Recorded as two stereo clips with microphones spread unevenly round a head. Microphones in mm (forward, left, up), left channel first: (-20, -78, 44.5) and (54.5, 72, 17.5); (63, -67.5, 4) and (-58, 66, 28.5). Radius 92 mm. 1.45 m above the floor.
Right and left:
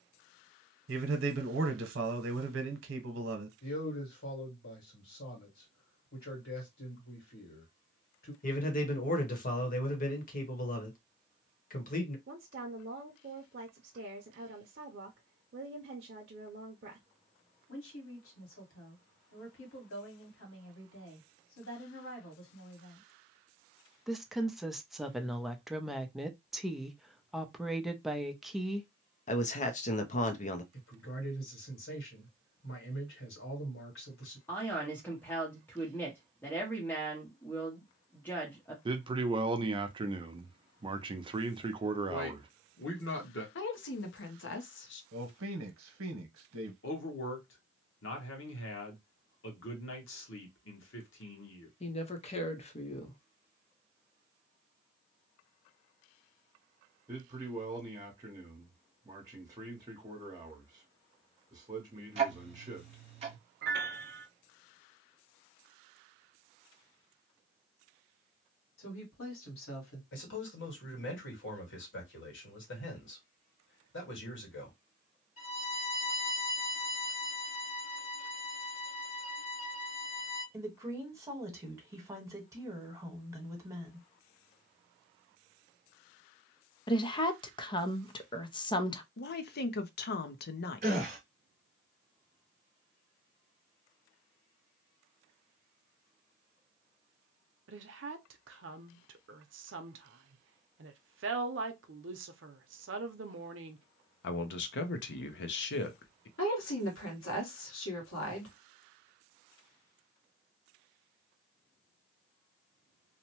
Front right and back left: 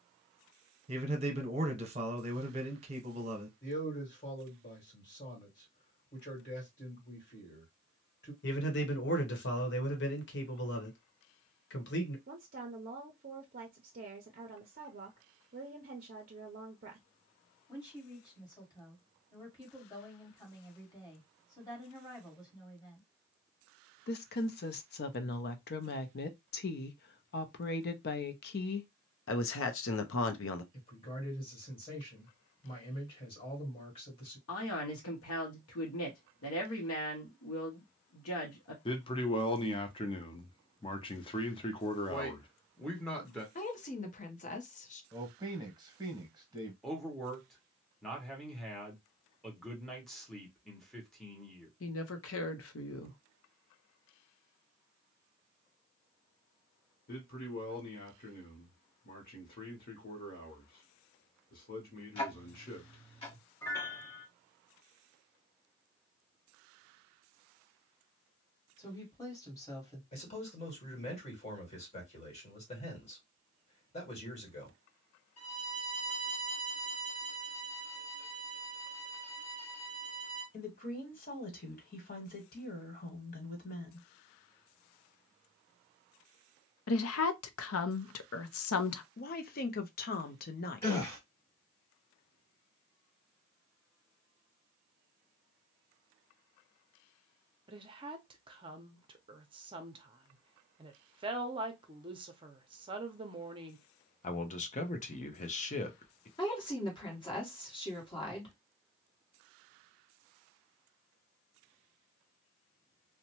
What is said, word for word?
Even had they been ordered to follow, they would have been incapable of it. The ode is followed by some sonnets, which are destined, we fear, to... Even had they been ordered to follow, they would have been incapable of it. Complete... Once down the long four flights of stairs and out on the sidewalk, William Henshaw drew a long breath. When she reached Mistletoe, there were people going and coming every day, so that an arrival was no event. This consists of an electromagnet, T, operated by a key. I was hatched in the pond beyond the... If regarded as a sensation, my image has all the marks of the... Ion is compelled to admit that every man will judge a... Did pretty well in the afternoon, marching three and three quarter Wait, hours. We've not done... I have seen the princess. Oh, Phoenix, Phoenix, they've overworked, not having had a good night's sleep in fifteen years. He never cared for you. Did pretty well in the afternoon, marching three and three quarter hours. The sledge meter was unshipped. So he placed himself in... I suppose the most rudimentary form of his speculation was the hens. That was years ago. In the green solitude, he finds a dearer home than with men. But it had to come to Earth sometime. Why think of Tom tonight? But it had to come to Earth sometime, and it fell like Lucifer, son of the morning. I will discover to you his ship. I have seen the princess, she replied.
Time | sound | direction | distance
0.9 | a man speaking | 75° left | 0.9 m
3.6 | a man speaking | 105° right | 1.5 m
8.4 | a man speaking | 75° right | 1.1 m
12.3 | a woman speaking | 100° left | 0.5 m
17.7 | a woman speaking | 120° right | 1.6 m
24.1 | a woman speaking | 20° right | 0.5 m
29.3 | a man speaking | 70° right | 0.6 m
30.7 | a man speaking | 110° right | 1.6 m
34.5 | a man speaking | 40° right | 0.8 m
38.9 | a man speaking | 10° left | 0.6 m
42.1 | a man speaking | 135° right | 1.1 m
43.5 | a woman speaking | 100° right | 0.7 m
45.1 | a man speaking | 70° left | 1.0 m
46.8 | a man speaking | 135° right | 1.1 m
51.8 | a woman speaking | 65° right | 0.7 m
57.1 | a man speaking | 5° right | 0.9 m
62.1 | ticking | 10° left | 1.0 m
63.6 | a piano | 30° left | 0.6 m
68.8 | a woman speaking | 120° right | 1.5 m
70.1 | a man speaking | 100° right | 1.6 m
75.4 | a violin | 105° right | 1.2 m
80.5 | a woman speaking | 5° right | 1.2 m
86.9 | a woman speaking | 50° right | 0.5 m
89.2 | a woman speaking | 85° right | 0.5 m
90.8 | a gasp | 30° left | 1.4 m
97.7 | a woman speaking | 80° left | 0.6 m
104.2 | a man speaking | 95° right | 0.6 m
106.4 | a woman speaking | 115° right | 1.3 m